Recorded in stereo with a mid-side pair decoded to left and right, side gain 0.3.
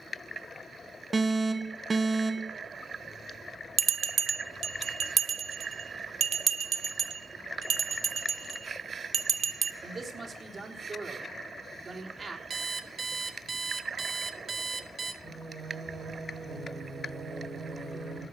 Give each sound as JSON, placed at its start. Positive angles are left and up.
{"t": 1.1, "sound": "an alarm", "azimuth_deg": -35, "distance_m": 1.8}
{"t": 3.8, "sound": "a bell", "azimuth_deg": -65, "distance_m": 0.6}
{"t": 9.8, "sound": "a man speaking", "azimuth_deg": -50, "distance_m": 4.0}
{"t": 12.5, "sound": "an alarm clock", "azimuth_deg": -50, "distance_m": 1.5}
{"t": 15.2, "sound": "singing", "azimuth_deg": -55, "distance_m": 5.5}